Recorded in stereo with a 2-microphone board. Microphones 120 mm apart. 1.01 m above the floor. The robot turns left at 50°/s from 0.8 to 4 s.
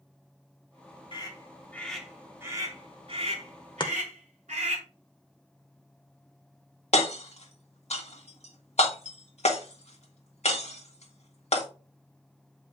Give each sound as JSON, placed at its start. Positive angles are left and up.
{"t": 1.1, "sound": "a scream", "side_deg": 45, "distance_m": 3.0}
{"t": 3.8, "sound": "chopping", "side_deg": 40, "distance_m": 0.9}
{"t": 6.9, "sound": "hammering", "side_deg": 65, "distance_m": 1.7}